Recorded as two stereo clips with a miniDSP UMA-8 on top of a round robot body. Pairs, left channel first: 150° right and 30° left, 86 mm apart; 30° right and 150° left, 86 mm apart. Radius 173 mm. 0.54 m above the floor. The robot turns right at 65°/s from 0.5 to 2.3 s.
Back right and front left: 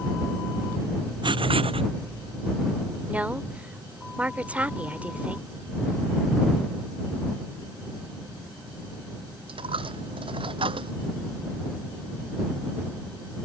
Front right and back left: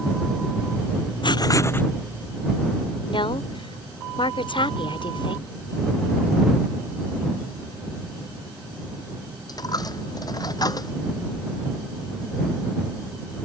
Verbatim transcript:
No? Margaret's happy, I do think.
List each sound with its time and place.
1.2 s writing: straight ahead; by 1.9 s 45° left
3.1 s a woman speaking: 45° right
9.5 s a dropped coin: 15° left